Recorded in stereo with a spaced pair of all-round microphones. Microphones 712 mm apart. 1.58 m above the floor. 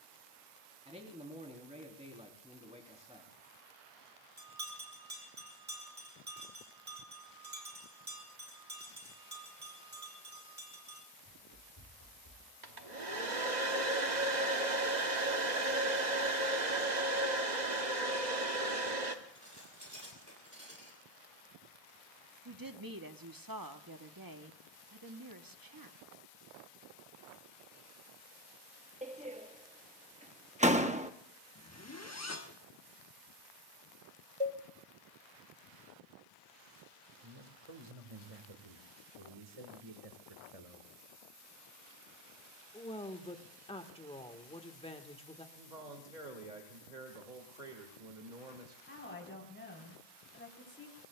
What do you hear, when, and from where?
0.8 s a man speaking: 10° right (ahead or behind), 3.5 m
4.4 s a bell: 50° right (ahead or behind), 3.5 m
11.2 s running footsteps: 20° left (ahead or behind), 4 m; by 12.5 s 45° left (ahead or behind), 4.5 m
12.6 s a hair dryer: 65° right (ahead or behind), 1.3 m
19.2 s dishes clattering: 20° right (ahead or behind), 3.5 m
22.4 s a woman speaking: 30° right (ahead or behind), 1.1 m
29.0 s a door slam: 10° right (ahead or behind), 0.9 m
31.6 s a zipper: 20° left (ahead or behind), 1.1 m
34.4 s a cowbell: 45° right (ahead or behind), 1.7 m
37.2 s a man speaking: 45° right (ahead or behind), 1.9 m
42.7 s a woman speaking: 10° left (ahead or behind), 1.6 m
45.5 s a man speaking: 75° right (ahead or behind), 2 m
48.9 s a woman speaking: 15° left (ahead or behind), 4.5 m